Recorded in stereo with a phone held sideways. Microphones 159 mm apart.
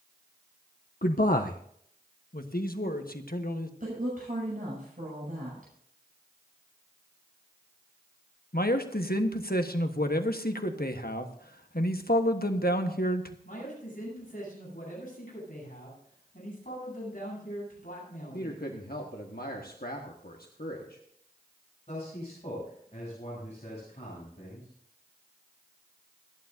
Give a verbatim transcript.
Goodbye. With these words, he turned on his... But it looked hard enough for all that. Mayotte is in possession of whatever secret they have, and he's followed them down here to... Mayotte is in possession of whatever secret they have, and he's followed them down here to blackmail. Peter couldn't help but admire Scrapper for his courage. Thus he spoke, as one who says common things.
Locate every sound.
1.0 s a man speaking: 60° left (ahead or behind), 0.7 m
2.3 s a man speaking: 65° left (ahead or behind), 1.3 m
3.8 s a woman speaking: 60° right (ahead or behind), 6.5 m
8.5 s a man speaking: 70° left (ahead or behind), 1.2 m
13.4 s a man speaking: 55° left (ahead or behind), 9.5 m
18.3 s a man speaking: 70° left (ahead or behind), 1.4 m
21.9 s a man speaking: 45° left (ahead or behind), 8.5 m